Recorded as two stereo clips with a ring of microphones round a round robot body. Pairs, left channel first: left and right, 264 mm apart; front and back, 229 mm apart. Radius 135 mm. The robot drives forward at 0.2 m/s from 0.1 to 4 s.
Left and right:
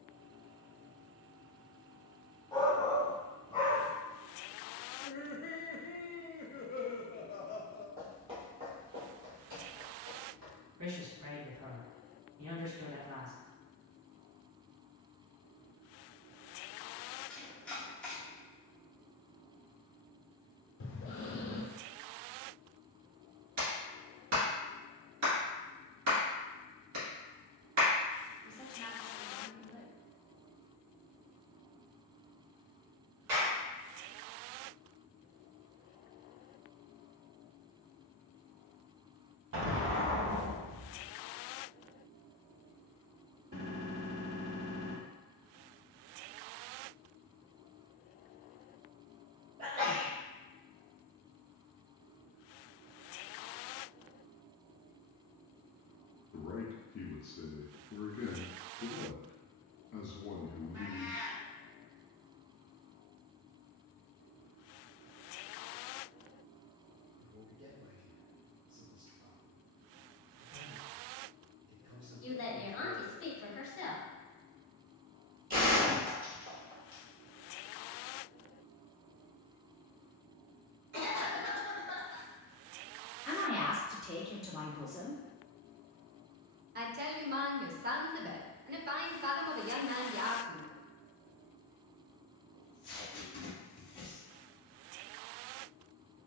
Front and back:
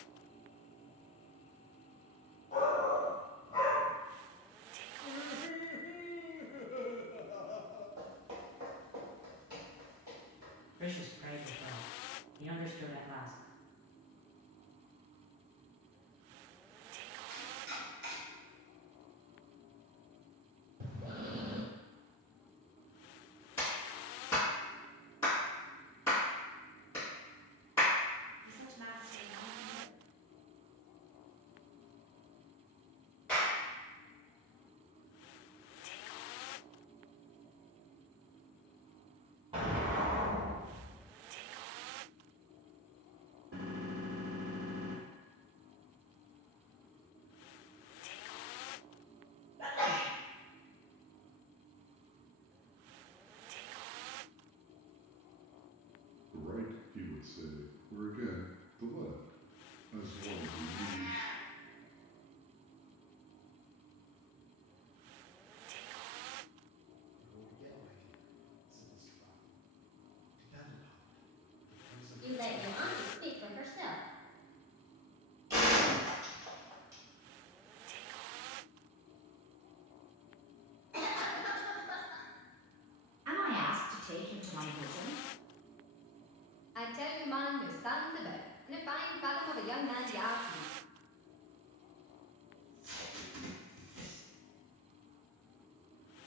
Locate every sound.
2.5 s a shout: 25° left, 0.8 m; by 3.9 s 55° left, 0.7 m
5.0 s laughter: 50° left, 0.5 m
8.0 s footsteps: 170° right, 1.0 m; by 10.5 s 120° right, 2 m
10.8 s a man speaking: 115° right, 1.6 m
17.3 s chopping: 175° left, 0.8 m
20.8 s breathing: 130° left, 0.6 m
23.6 s a clap: 80° right, 1.6 m
28.4 s a woman speaking: 165° left, 0.7 m
33.3 s a clap: 85° right, 1.7 m
39.5 s an explosion: 115° right, 0.6 m
43.5 s a gunshot: 140° right, 1.6 m
49.6 s a sneeze: 135° right, 1.7 m
56.3 s a man speaking: 130° left, 0.5 m
60.7 s a cat meowing: 165° right, 1.5 m
67.2 s a man speaking: 150° right, 1.0 m
72.2 s a woman speaking: 105° left, 0.9 m
75.5 s a gunshot: 115° right, 1.0 m
80.9 s a cough: 100° right, 1.3 m
83.2 s a woman speaking: straight behind, 1.2 m
86.8 s a woman speaking: 85° right, 0.5 m
92.5 s tape being pulled: 160° left, 0.8 m